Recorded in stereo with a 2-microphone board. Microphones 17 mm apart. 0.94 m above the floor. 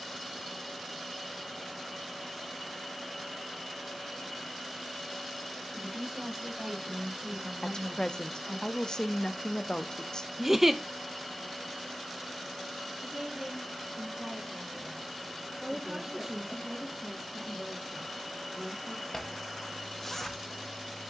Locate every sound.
5.7 s a woman speaking: 55° right (ahead or behind), 2.5 m
7.6 s a woman speaking: 45° left (ahead or behind), 0.6 m
10.4 s a giggle: 20° right (ahead or behind), 0.6 m
13.0 s a woman speaking: 70° right (ahead or behind), 2.5 m
15.6 s a woman speaking: 25° right (ahead or behind), 1.5 m
19.1 s a zipper: 20° left (ahead or behind), 1.2 m